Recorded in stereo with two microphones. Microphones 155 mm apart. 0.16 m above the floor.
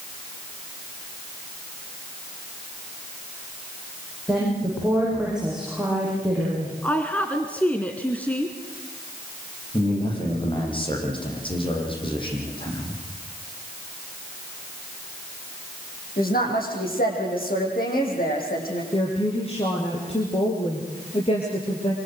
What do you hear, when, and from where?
4.3 s a woman speaking: 5° right (ahead or behind), 9.5 m
6.8 s a woman speaking: 10° left (ahead or behind), 1.7 m
9.7 s a man speaking: 35° left (ahead or behind), 8.5 m
16.2 s a woman speaking: 70° left (ahead or behind), 7.5 m
18.9 s a woman speaking: 40° left (ahead or behind), 4.5 m